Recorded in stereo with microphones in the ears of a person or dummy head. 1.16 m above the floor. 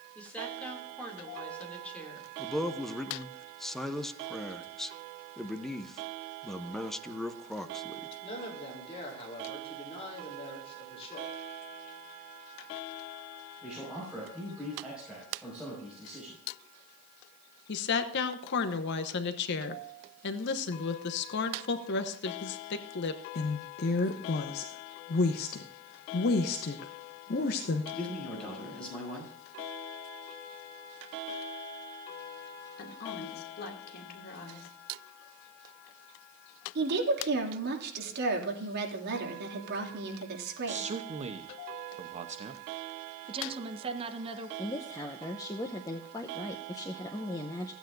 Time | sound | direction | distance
0.1 | a woman speaking | 10° left (ahead or behind) | 3 m
2.4 | a man speaking | centre (ahead or behind) | 0.7 m
8.2 | a man speaking | 35° left (ahead or behind) | 3.5 m
13.6 | a man speaking | 5° right (ahead or behind) | 5.5 m
17.7 | a woman speaking | 60° left (ahead or behind) | 0.8 m
23.4 | a woman speaking | 55° left (ahead or behind) | 0.9 m
27.9 | a man speaking | 5° left (ahead or behind) | 7.5 m
32.8 | a woman speaking | 55° left (ahead or behind) | 2.5 m
36.8 | a woman speaking | 60° right (ahead or behind) | 2.5 m
40.7 | a man speaking | 40° right (ahead or behind) | 0.9 m
43.3 | a woman speaking | 30° right (ahead or behind) | 1.1 m
44.6 | a woman speaking | 15° left (ahead or behind) | 0.7 m